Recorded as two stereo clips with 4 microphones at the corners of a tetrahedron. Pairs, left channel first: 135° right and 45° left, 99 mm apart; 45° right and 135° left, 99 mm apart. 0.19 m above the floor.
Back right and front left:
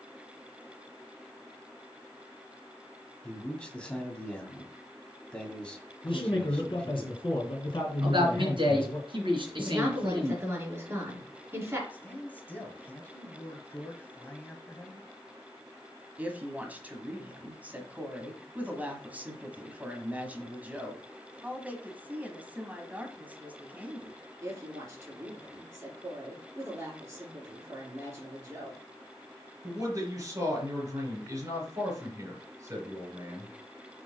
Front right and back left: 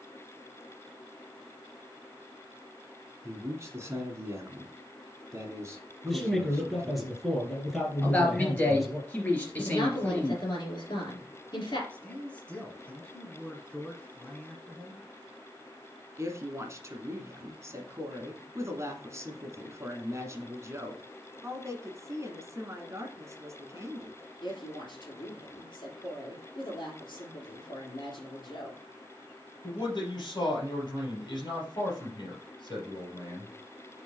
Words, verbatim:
We reached the sign of the end. That is. The shoemaker looked up as before, but without renewing About midday, he reached a sand plain. That the money was gone. In fact, still, can't you work Dork right after him? If you want to read him, said Corey, with a laugh of sympathy for an imaginable joke. All they could see in the semi-darkness was the candy. If you want to read him, said Corey, with a laugh of sympathy for an imaginable joke. The wood that you saw in your dream is not far from here, said the old man.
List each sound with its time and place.
3.2 s a man speaking: 155° left, 1.7 m
6.0 s a man speaking: 135° right, 2.5 m
8.0 s a man speaking: 25° left, 3 m
9.6 s a woman speaking: 15° right, 3 m
11.9 s a man speaking: 100° right, 1.6 m
16.2 s a woman speaking: 105° left, 1.5 m
21.4 s a woman speaking: 105° left, 1.4 m
24.4 s a woman speaking: 10° right, 3 m
29.6 s a man speaking: 5° right, 3.5 m